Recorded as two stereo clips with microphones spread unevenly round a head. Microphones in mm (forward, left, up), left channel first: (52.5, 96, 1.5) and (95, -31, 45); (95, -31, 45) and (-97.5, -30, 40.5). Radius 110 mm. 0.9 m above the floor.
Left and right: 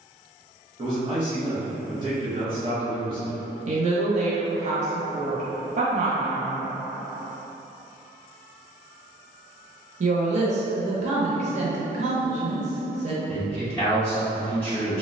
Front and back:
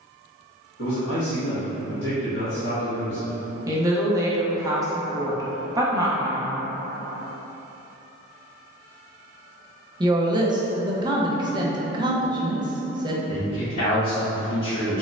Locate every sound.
0.8 s a man speaking: 10° right, 1.1 m
3.7 s a woman speaking: 115° right, 1.0 m
10.0 s a woman speaking: 120° right, 0.8 m
13.3 s a man speaking: 30° left, 1.9 m